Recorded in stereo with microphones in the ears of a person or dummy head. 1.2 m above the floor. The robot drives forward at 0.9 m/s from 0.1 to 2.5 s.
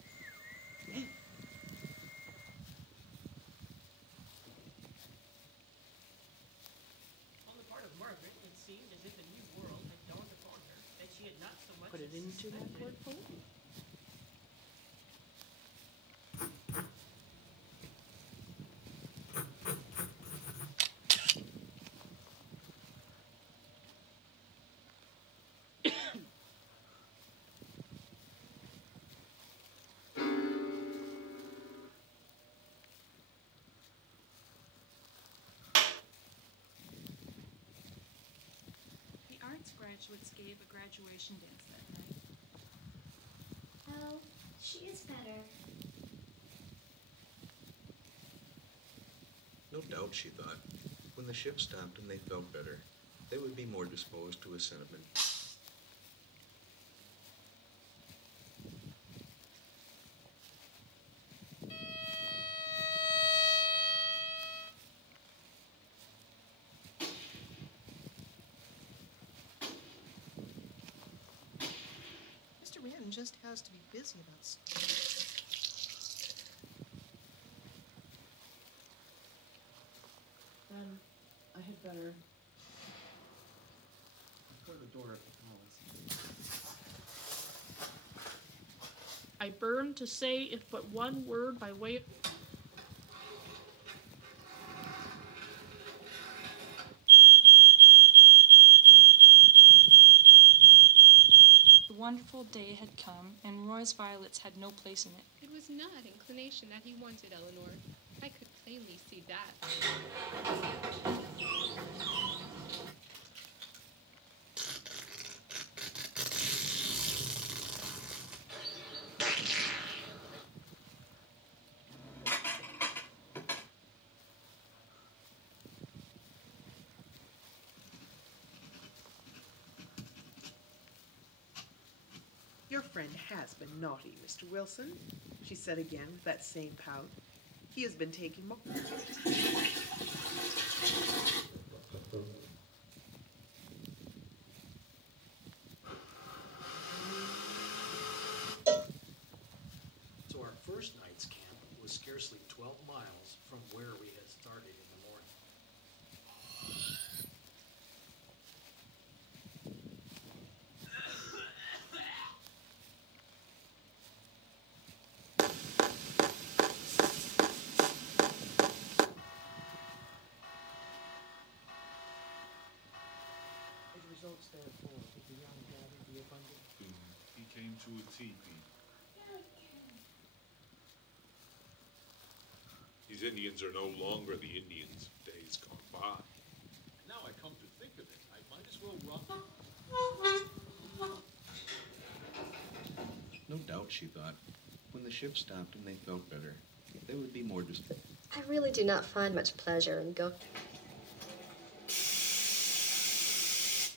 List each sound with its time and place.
0.9 s breathing: 10° right (ahead or behind), 0.9 m; by 1.1 s 15° right (ahead or behind), 0.7 m
7.5 s a man speaking: 70° right (ahead or behind), 2.5 m
11.9 s a woman speaking: 10° left (ahead or behind), 1.0 m
16.3 s writing: 45° left (ahead or behind), 1.4 m
20.8 s a camera shutter: 35° right (ahead or behind), 0.7 m
25.8 s a cough: 30° right (ahead or behind), 0.6 m
30.1 s a piano: 70° left (ahead or behind), 1.1 m
35.8 s a clap: 75° right (ahead or behind), 1.0 m
39.3 s a woman speaking: 50° left (ahead or behind), 0.8 m
43.9 s a woman speaking: 15° left (ahead or behind), 6 m
49.7 s a man speaking: 60° right (ahead or behind), 1.6 m
55.1 s breaking glass: 10° right (ahead or behind), 2 m
61.7 s a violin: 25° left (ahead or behind), 1.0 m
67.0 s a gunshot: 5° left (ahead or behind), 8 m
72.6 s a man speaking: 60° left (ahead or behind), 0.6 m
74.7 s a crack: 45° right (ahead or behind), 0.9 m
80.7 s a woman speaking: 20° right (ahead or behind), 2 m
82.6 s a whoosh: 30° left (ahead or behind), 3 m
84.5 s a man speaking: 75° right (ahead or behind), 1.4 m
85.9 s footsteps: 30° right (ahead or behind), 2.5 m; by 89.2 s 20° left (ahead or behind), 6.5 m
89.4 s a woman speaking: 5° right (ahead or behind), 0.6 m
92.1 s keys jangling: 45° right (ahead or behind), 3.5 m
97.1 s a fire alarm: 50° right (ahead or behind), 1.7 m
101.9 s a woman speaking: 20° right (ahead or behind), 0.7 m
105.4 s a woman speaking: 40° right (ahead or behind), 0.8 m
109.6 s a sliding door: 15° right (ahead or behind), 0.9 m
113.0 s crushing: 35° right (ahead or behind), 4 m
114.6 s a zipper: 10° right (ahead or behind), 1.6 m
118.5 s a bird: 5° right (ahead or behind), 4.5 m
121.9 s dishes clattering: 10° left (ahead or behind), 1.9 m
127.8 s writing: 85° left, 1.6 m
132.7 s a woman speaking: 40° left (ahead or behind), 0.7 m
138.7 s a toilet flushing: 10° left (ahead or behind), 3.5 m
141.5 s laughter: 40° right (ahead or behind), 3.5 m
145.8 s a blender: 75° left (ahead or behind), 3 m
148.7 s a cowbell: 10° right (ahead or behind), 0.6 m
150.3 s a man speaking: 80° left, 2.5 m
156.3 s cutlery clinking: 55° right (ahead or behind), 1.3 m
160.8 s a cough: 55° left (ahead or behind), 3 m
165.4 s dripping: 40° right (ahead or behind), 0.5 m
169.2 s a buzzer: 65° left (ahead or behind), 3 m
173.9 s a woman speaking: 5° left (ahead or behind), 2 m
176.8 s a man speaking: 65° left (ahead or behind), 3 m
179.1 s a child speaking: 10° left (ahead or behind), 4.5 m
183.1 s a man speaking: 50° left (ahead or behind), 1.1 m
187.0 s a man speaking: 20° right (ahead or behind), 3.5 m
189.3 s a squeak: 20° left (ahead or behind), 1.0 m
191.5 s a sliding door: 45° left (ahead or behind), 3 m
193.5 s a man speaking: 35° right (ahead or behind), 0.9 m
197.9 s a woman speaking: 20° right (ahead or behind), 1.1 m
200.4 s a hiss: 10° left (ahead or behind), 4.5 m